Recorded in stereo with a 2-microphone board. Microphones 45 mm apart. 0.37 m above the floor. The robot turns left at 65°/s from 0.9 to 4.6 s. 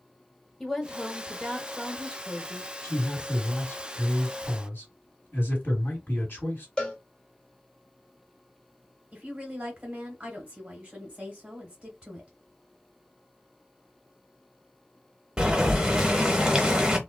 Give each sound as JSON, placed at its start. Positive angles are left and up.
{"t": 0.6, "sound": "a woman speaking", "side_deg": 5, "distance_m": 0.9}
{"t": 2.8, "sound": "a man speaking", "azimuth_deg": 170, "distance_m": 1.7}
{"t": 6.8, "sound": "a cowbell", "side_deg": 10, "distance_m": 1.3}
{"t": 9.1, "sound": "a woman speaking", "side_deg": -20, "distance_m": 1.3}
{"t": 15.4, "sound": "boiling", "side_deg": -20, "distance_m": 0.7}